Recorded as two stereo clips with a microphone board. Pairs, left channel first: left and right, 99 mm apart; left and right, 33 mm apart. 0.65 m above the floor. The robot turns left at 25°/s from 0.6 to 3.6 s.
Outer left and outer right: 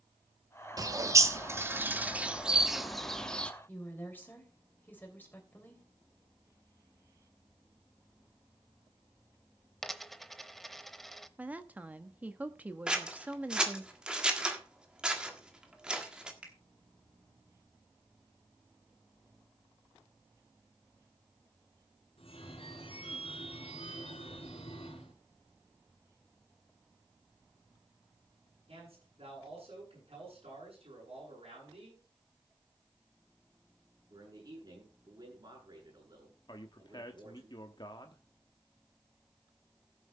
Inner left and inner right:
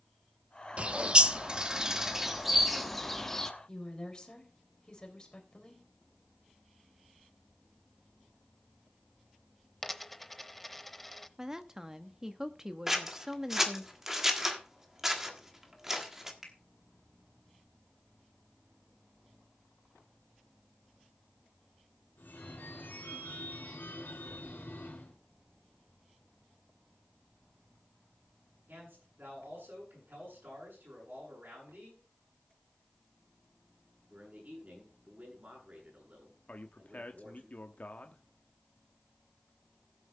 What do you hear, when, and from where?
0.8 s a bird: 40° right (ahead or behind), 0.9 m; by 3.5 s 10° left (ahead or behind), 0.9 m
3.7 s a woman speaking: 20° left (ahead or behind), 3.5 m
9.8 s a dropped coin: centre (ahead or behind), 0.6 m
11.4 s a woman speaking: 15° right (ahead or behind), 0.9 m
12.9 s scissors: 10° right (ahead or behind), 1.6 m
16.4 s a finger snap: 15° right (ahead or behind), 3 m
22.2 s a phone ringing: 85° left, 4 m
28.7 s a man speaking: 80° right, 9 m
34.1 s a man speaking: 45° right (ahead or behind), 8 m
36.5 s a man speaking: 50° left (ahead or behind), 0.9 m